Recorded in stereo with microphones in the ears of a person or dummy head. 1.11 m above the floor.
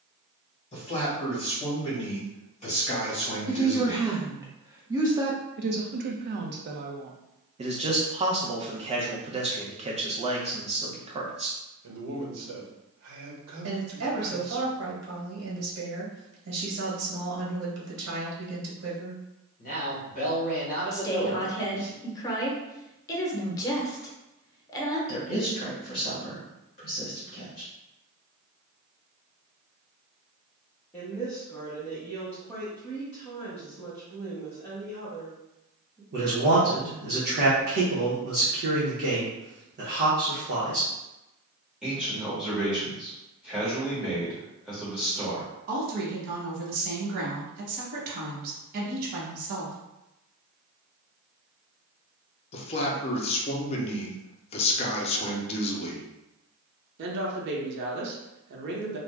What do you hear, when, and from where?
0.7 s a man speaking: 35° left (ahead or behind), 1.3 m
3.5 s a woman speaking: 15° right (ahead or behind), 0.6 m
5.6 s a woman speaking: 50° right (ahead or behind), 0.5 m
7.6 s a man speaking: 25° right (ahead or behind), 0.6 m
11.8 s a man speaking: 70° right (ahead or behind), 1.0 m
13.6 s a woman speaking: 65° right (ahead or behind), 1.1 m
19.6 s a man speaking: 45° left (ahead or behind), 1.2 m
20.9 s a woman speaking: 20° left (ahead or behind), 0.8 m
25.1 s a woman speaking: 55° left (ahead or behind), 1.1 m
30.9 s a woman speaking: 10° left (ahead or behind), 0.9 m
36.1 s a man speaking: 45° right (ahead or behind), 0.8 m
41.8 s a man speaking: centre (ahead or behind), 1.1 m
45.7 s a woman speaking: 45° right (ahead or behind), 1.0 m
52.5 s a man speaking: 30° left (ahead or behind), 0.6 m
57.0 s a woman speaking: 55° right (ahead or behind), 0.8 m